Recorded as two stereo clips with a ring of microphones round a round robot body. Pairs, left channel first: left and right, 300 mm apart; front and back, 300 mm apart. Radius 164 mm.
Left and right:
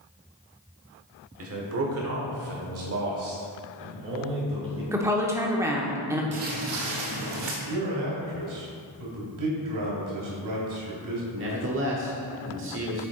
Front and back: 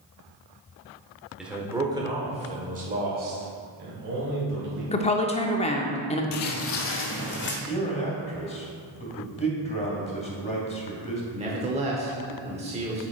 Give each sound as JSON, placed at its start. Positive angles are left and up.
{"t": 1.4, "sound": "a man speaking", "azimuth_deg": -95, "distance_m": 1.2}
{"t": 4.9, "sound": "a woman speaking", "azimuth_deg": -25, "distance_m": 0.8}
{"t": 6.3, "sound": "footsteps", "azimuth_deg": -25, "distance_m": 0.7}
{"t": 7.7, "sound": "a man speaking", "azimuth_deg": -70, "distance_m": 2.5}
{"t": 11.3, "sound": "a man speaking", "azimuth_deg": -120, "distance_m": 1.2}